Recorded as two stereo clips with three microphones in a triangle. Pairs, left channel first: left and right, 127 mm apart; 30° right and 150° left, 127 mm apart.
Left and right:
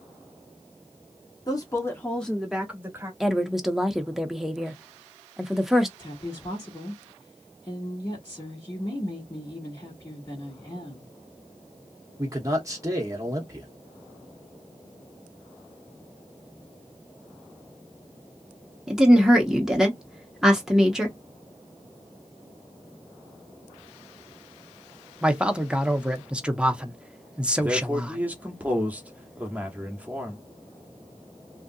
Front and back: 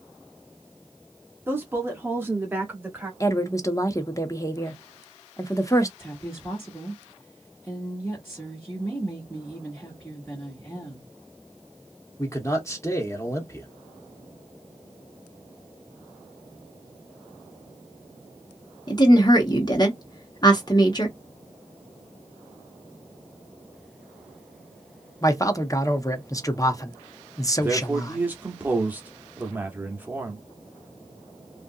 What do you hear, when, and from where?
1.5 s a woman speaking: 90° left, 1.2 m; by 3.1 s 140° right, 1.3 m
3.2 s a woman speaking: 5° right, 0.7 m
6.0 s a woman speaking: 40° left, 1.7 m
12.2 s a man speaking: 70° right, 0.7 m
18.9 s a woman speaking: 5° right, 0.7 m
25.2 s a man speaking: 20° right, 0.7 m
27.6 s a man speaking: 150° right, 0.9 m